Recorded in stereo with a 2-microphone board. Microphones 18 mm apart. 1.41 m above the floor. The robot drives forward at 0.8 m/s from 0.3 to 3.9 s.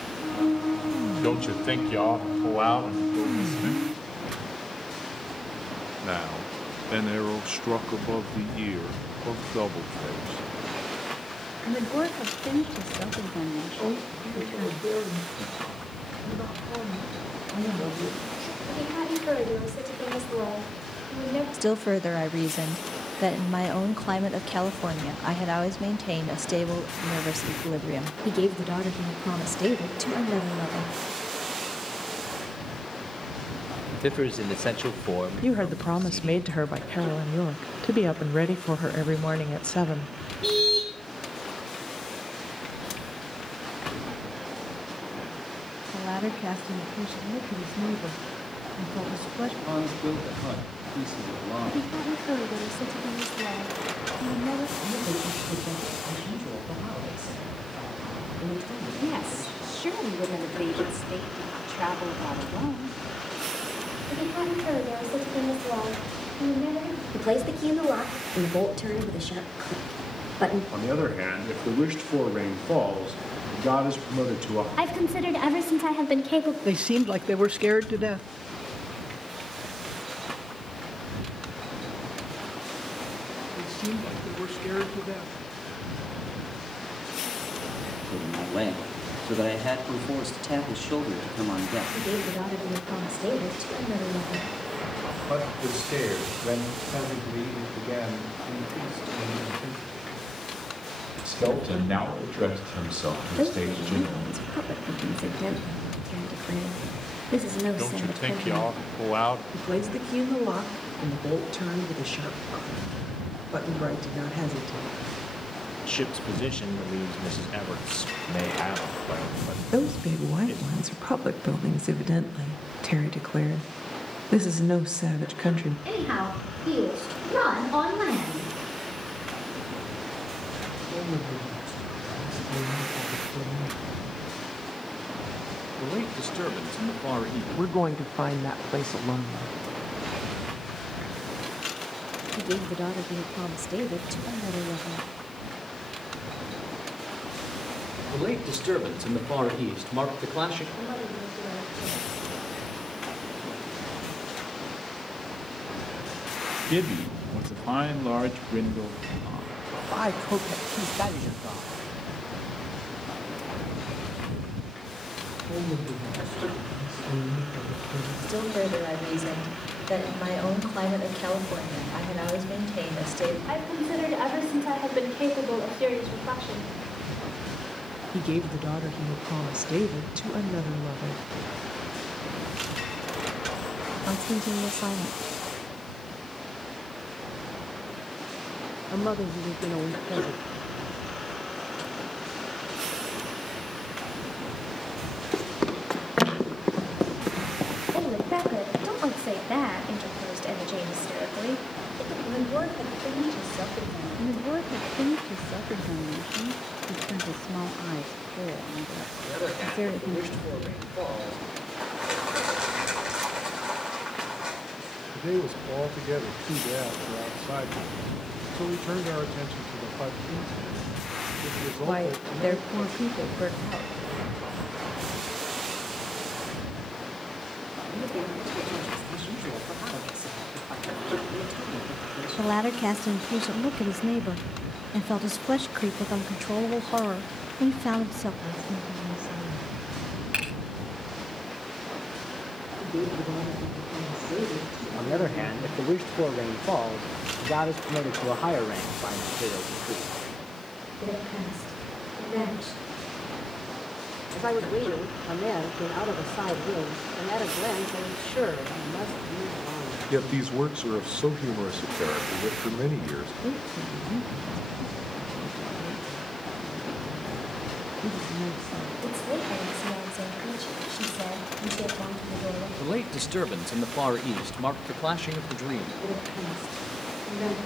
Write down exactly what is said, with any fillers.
Don't you think you ought to pull out and go listening? Now, an arrow struck above the ear of Doubleface. And the dwarf had finished his self-examination. He hadn't heard there was such a thing as love. Never... Still further, I reasoned that in my own climate of California, I had always maintained a stable, nervous equilibrium. He gave the daughter he had promised David to another lover. Differs in essential form. You heard the promise made to her by Carolyn York, to be up and ready for her every morning at seven. The latter casting a patient look at his neighbor and felt his flesh. Hans built a hut, pieces of log. He hadn't heard there was such a thing as love. He would never unusual for holidays. Yes, surely within a David's state did not travel about alone. If he hadn't heard there was such a thing as love, he would never. He placed the key in the lock, and the bolt turned with a sharp click. Button. On the other hand, if the wished-for rain falls, God is promoted to a... I've considered ever since I have been capable... They seemed like they were scared to death. They seemed like they were scared to death. Put my way, so that I had perforce to tap his shoulder to come on deck. He gave the daughter to the promised David to another lover. But was scared when presently it began to increase in intensity. Skelton now addressed himself to the stage general. This is no Don't you think you ought to pull out? He placed the key in the lock, and the bolt turned with a sharp click. Button-Bright did not hesitate. Ship's position relieves Missus Everts may have a plan, but those big white ones are public buildings, evidently, Terry declared. This is no savage country. Anyhow, he is run on land. The late disturbance in the Far East. We're going to find that place alone. He gave the daughter he had promised David to another lover. The late disturbance in the Far East marked the clashing. Gibby was a fine, large brindle. Five coquette piece, that is your thought. Still further, I reasoned that in my own climate of California, I had always maintained a state. I've considered ever since I have been capable of serious reflection. He gave the daughter he had promised David to another lover. Constantine was silent. A mother who has been always present. Oh, Rebecca, don't let's say that, interposed Emma Jane hysterically. When Ward had finished his self-examination, when Ward had finished his self-examination, he turned his small eyes full on the other hand, if he wished for rain falls. The day was altogether too bad for outside people. So we turned our attention to the hut inside. Why, their poor people burnt out. The latter cast an impatient look at his neighbor and felt his flesh creep with uncontrollable horror when he found himself listening to him silent. On the other hand, if the wished-for rain falls, God is promoted to a higher rank by imperial decree. It had passed. It vanished. As I was waiting, a man came out of a side room, and at a glance I was sure he must be alone. Yet these works are of so humorous a character that for many years... It's late, I didn't see on Saint Creature, she said, when she had gone to the doorway. The late disturbance in the Far East marked the clashing of the dream. It had passed.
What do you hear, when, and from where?
1.2 s a man speaking: 45° left (ahead or behind), 2 m; by 3.8 s 25° left (ahead or behind), 4 m
6.0 s a man speaking: 60° right (ahead or behind), 0.6 m
11.7 s a woman speaking: 55° left (ahead or behind), 1.1 m
13.8 s a man speaking: 15° right (ahead or behind), 3.5 m
18.7 s a woman speaking: 20° right (ahead or behind), 6 m
21.5 s a woman speaking: 10° right (ahead or behind), 0.5 m
28.2 s a woman speaking: 10° left (ahead or behind), 1.7 m
34.0 s a man speaking: 60° left (ahead or behind), 0.9 m
35.4 s a woman speaking: 70° left (ahead or behind), 0.7 m
40.4 s a car horn: 10° left (ahead or behind), 5 m
45.9 s a woman speaking: 80° right, 1.5 m
49.6 s a man speaking: 65° right (ahead or behind), 3 m
51.7 s a woman speaking: 20° left (ahead or behind), 2.5 m
54.8 s a woman speaking: 60° right (ahead or behind), 7.5 m
59.0 s a woman speaking: 10° right (ahead or behind), 3 m
64.1 s a woman speaking: 80° right, 7.5 m
67.1 s a woman speaking: 20° right (ahead or behind), 4.5 m
70.7 s a man speaking: 60° right (ahead or behind), 2.5 m
74.8 s a woman speaking: 10° right (ahead or behind), 2.5 m
76.7 s a man speaking: 85° right, 0.5 m
83.5 s a man speaking: 10° left (ahead or behind), 2.5 m
88.1 s a man speaking: 10° right (ahead or behind), 3 m
91.9 s a woman speaking: 65° right (ahead or behind), 6 m
95.3 s a man speaking: 45° right (ahead or behind), 5 m
101.2 s a man speaking: 70° right (ahead or behind), 7.5 m
103.4 s a woman speaking: 45° right (ahead or behind), 3 m
107.8 s a man speaking: 60° left (ahead or behind), 0.9 m
109.5 s a woman speaking: 25° right (ahead or behind), 3.5 m
115.8 s a man speaking: 60° left (ahead or behind), 0.9 m
119.7 s a woman speaking: 45° right (ahead or behind), 1.6 m
125.8 s a woman speaking: 70° right (ahead or behind), 5 m
130.9 s a man speaking: 45° right (ahead or behind), 4.5 m
135.8 s a man speaking: 45° left (ahead or behind), 1.5 m
137.5 s a woman speaking: 60° left (ahead or behind), 0.6 m
142.4 s a woman speaking: 5° left (ahead or behind), 1.1 m
148.1 s a man speaking: 50° right (ahead or behind), 4.5 m
150.8 s a woman speaking: 20° right (ahead or behind), 5 m
156.7 s a man speaking: 45° right (ahead or behind), 1.6 m
159.7 s a man speaking: 5° right (ahead or behind), 2.0 m
165.5 s a man speaking: 55° right (ahead or behind), 4.5 m
168.2 s a woman speaking: centre (ahead or behind), 6 m
173.5 s a woman speaking: 85° right, 5.5 m
178.1 s a woman speaking: 80° right, 1.2 m
184.1 s a woman speaking: 50° left (ahead or behind), 0.6 m
188.9 s a woman speaking: 55° left (ahead or behind), 0.5 m
195.3 s running footsteps: 20° left (ahead or behind), 3.5 m; by 198.9 s 25° right (ahead or behind), 3.5 m
197.9 s a woman speaking: 60° right (ahead or behind), 3 m
202.2 s a woman speaking: 20° left (ahead or behind), 5 m
204.2 s a woman speaking: 30° left (ahead or behind), 0.6 m
209.2 s a man speaking: centre (ahead or behind), 4.5 m
211.8 s crushing: 50° right (ahead or behind), 4 m
215.1 s a man speaking: 70° right (ahead or behind), 1.3 m
221.8 s a woman speaking: 30° left (ahead or behind), 1.6 m
227.9 s a woman speaking: 75° right (ahead or behind), 3 m
232.4 s a woman speaking: 5° right (ahead or behind), 0.7 m
238.4 s a woman speaking: 85° right, 2.0 m
240.3 s a finger snap: 75° right (ahead or behind), 9.5 m
242.8 s a woman speaking: 50° right (ahead or behind), 4 m
245.0 s a man speaking: 35° left (ahead or behind), 0.8 m
251.0 s a woman speaking: 5° left (ahead or behind), 7 m
254.3 s a man speaking: 60° left (ahead or behind), 1.9 m
260.1 s a man speaking: 60° right (ahead or behind), 1.4 m
263.4 s a woman speaking: 20° left (ahead or behind), 2.0 m
269.0 s a woman speaking: 5° right (ahead or behind), 7 m
272.8 s a man speaking: 5° left (ahead or behind), 1.3 m
276.0 s a woman speaking: 35° right (ahead or behind), 4.5 m